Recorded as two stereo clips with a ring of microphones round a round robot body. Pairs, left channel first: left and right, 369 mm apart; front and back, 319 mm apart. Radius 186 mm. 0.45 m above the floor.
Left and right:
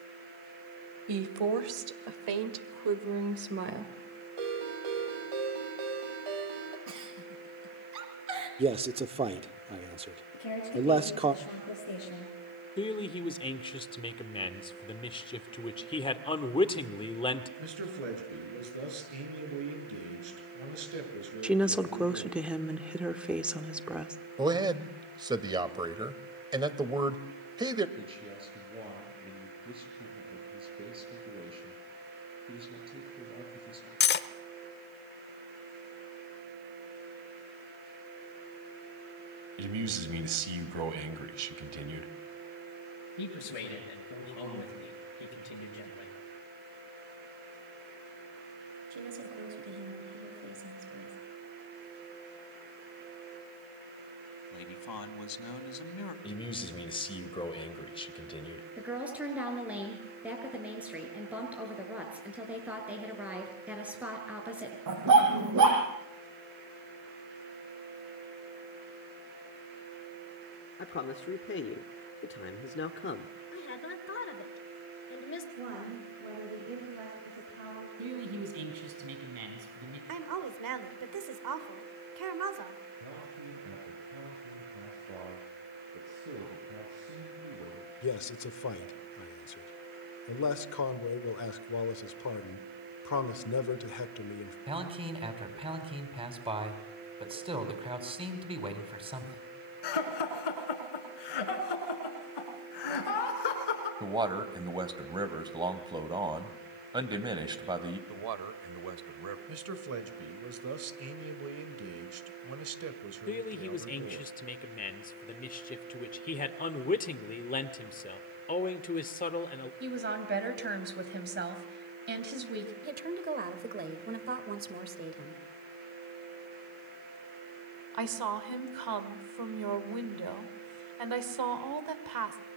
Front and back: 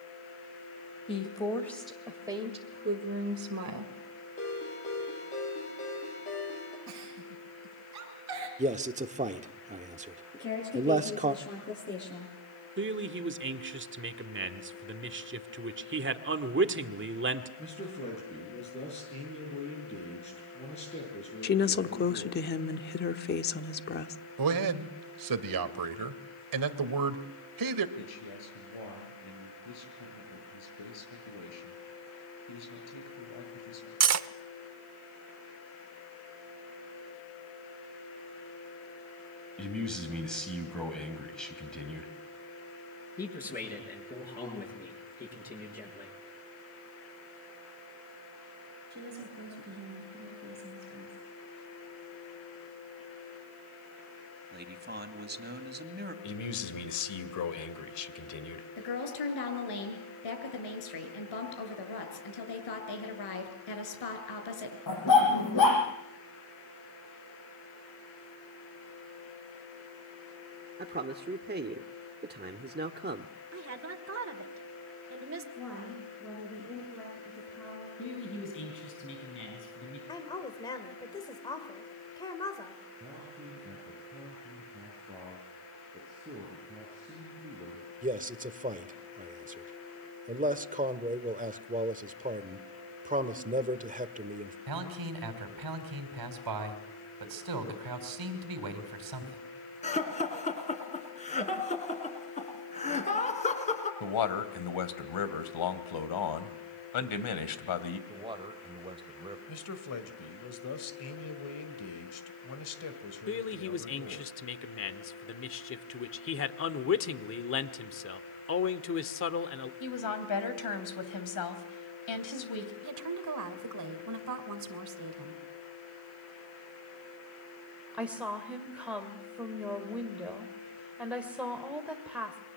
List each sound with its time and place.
1.1 s a woman speaking: 75° right, 2.5 m; by 3.9 s 150° right, 2 m
4.4 s a ringtone: 70° right, 7 m
6.9 s a giggle: 130° right, 4.5 m
8.6 s a man speaking: 145° right, 1.0 m
10.3 s a woman speaking: 55° left, 7.5 m
12.8 s a man speaking: 160° left, 1.6 m
17.6 s a man speaking: 75° right, 8 m
21.4 s a woman speaking: 5° right, 1.0 m
24.4 s a man speaking: 170° right, 1.7 m
28.0 s a man speaking: 15° right, 9 m
34.0 s cutlery clinking: 150° left, 1.0 m
39.6 s a man speaking: 90° right, 3 m
43.2 s a man speaking: 60° left, 8.5 m
48.9 s a woman speaking: 115° right, 7.5 m
54.5 s a man speaking: 120° left, 2.5 m
56.2 s a man speaking: 15° left, 2.5 m
58.8 s a woman speaking: 5° right, 6 m
64.9 s a dog barking: 45° right, 6.5 m
70.8 s a man speaking: 135° left, 1.0 m
73.5 s a woman speaking: 140° left, 2.5 m
75.6 s a woman speaking: 90° right, 7 m
78.0 s a man speaking: 60° right, 5 m
80.1 s a woman speaking: 75° right, 2 m
83.0 s a man speaking: 95° right, 7 m
88.0 s a man speaking: 120° left, 1.6 m
94.7 s a man speaking: 165° right, 3.5 m
99.8 s laughter: 70° left, 5 m
104.0 s a man speaking: 10° right, 2.5 m
108.1 s a man speaking: 105° right, 2 m
109.5 s a man speaking: 40° right, 2 m
113.3 s a man speaking: 30° left, 1.3 m
119.8 s a woman speaking: 30° right, 3.5 m
122.8 s a woman speaking: 155° right, 2 m
127.9 s a woman speaking: 95° right, 2 m